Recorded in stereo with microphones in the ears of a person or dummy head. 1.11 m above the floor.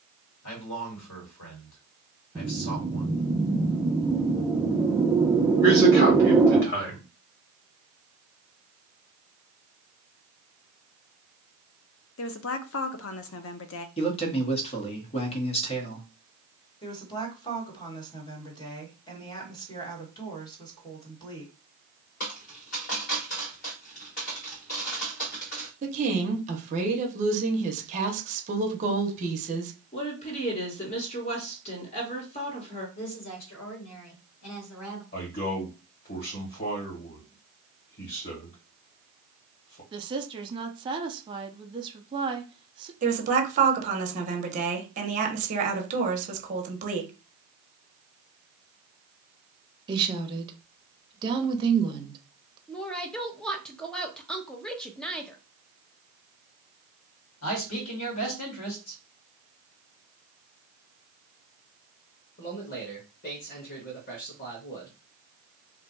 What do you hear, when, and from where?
0.4 s a man speaking: 80° left, 1.7 m
2.4 s a whoosh: 10° right (ahead or behind), 0.5 m
5.6 s a man speaking: 50° left (ahead or behind), 1.4 m
12.2 s a woman speaking: 65° left (ahead or behind), 0.5 m
14.0 s a man speaking: 30° left (ahead or behind), 1.0 m
16.8 s a woman speaking: 20° left (ahead or behind), 1.2 m
22.2 s a dropped coin: 40° left (ahead or behind), 1.0 m
25.8 s a woman speaking: 30° right (ahead or behind), 0.8 m
29.9 s a woman speaking: 30° left (ahead or behind), 1.1 m
33.0 s a woman speaking: 80° left, 1.7 m
35.1 s a man speaking: 55° left (ahead or behind), 1.5 m
39.9 s a woman speaking: 20° right (ahead or behind), 0.5 m
43.0 s a woman speaking: 35° right (ahead or behind), 0.8 m
49.9 s a woman speaking: 20° right (ahead or behind), 0.8 m
52.7 s a woman speaking: 5° left (ahead or behind), 0.6 m
57.4 s a man speaking: 85° left, 1.7 m
62.4 s a man speaking: 45° left (ahead or behind), 1.0 m